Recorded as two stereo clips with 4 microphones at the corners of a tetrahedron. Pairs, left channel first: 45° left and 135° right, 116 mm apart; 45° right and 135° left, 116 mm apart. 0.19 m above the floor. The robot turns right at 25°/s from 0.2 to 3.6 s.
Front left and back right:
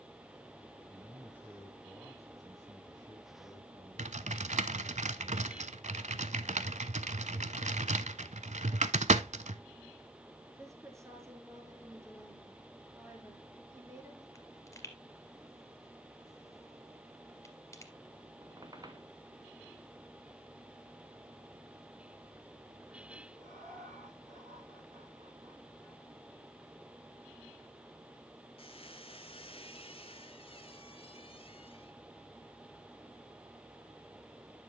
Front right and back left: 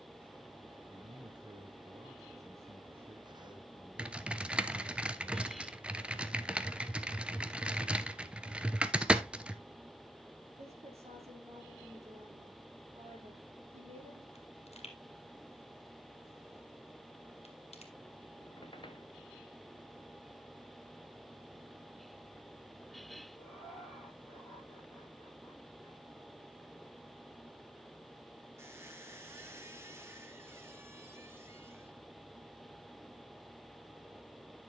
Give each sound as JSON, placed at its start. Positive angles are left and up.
{"t": 0.9, "sound": "a man speaking", "azimuth_deg": 145, "distance_m": 1.8}
{"t": 4.0, "sound": "typing on a keyboard", "azimuth_deg": -145, "distance_m": 0.6}
{"t": 10.6, "sound": "a woman speaking", "azimuth_deg": 160, "distance_m": 4.0}
{"t": 14.3, "sound": "a pop", "azimuth_deg": -20, "distance_m": 2.0}
{"t": 18.4, "sound": "a squeak", "azimuth_deg": -80, "distance_m": 1.1}
{"t": 23.4, "sound": "laughter", "azimuth_deg": -125, "distance_m": 9.0}
{"t": 28.6, "sound": "a squeak", "azimuth_deg": 70, "distance_m": 1.2}